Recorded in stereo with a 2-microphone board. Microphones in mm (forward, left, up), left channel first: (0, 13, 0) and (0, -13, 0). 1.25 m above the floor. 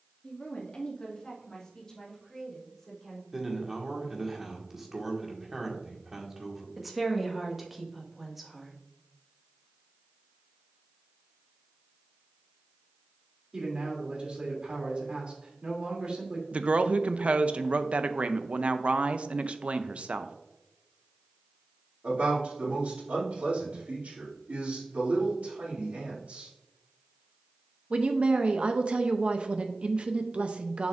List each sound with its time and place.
0.2 s a woman speaking: 50° left (ahead or behind), 2.0 m; by 3.2 s 5° left (ahead or behind), 3.5 m
3.3 s a man speaking: 15° right (ahead or behind), 1.6 m
6.8 s a woman speaking: 10° right (ahead or behind), 1.5 m
13.5 s a man speaking: 45° right (ahead or behind), 3 m
16.5 s a woman speaking: 55° right (ahead or behind), 0.6 m
22.0 s a man speaking: 70° right (ahead or behind), 3 m
27.9 s a woman speaking: 50° right (ahead or behind), 0.6 m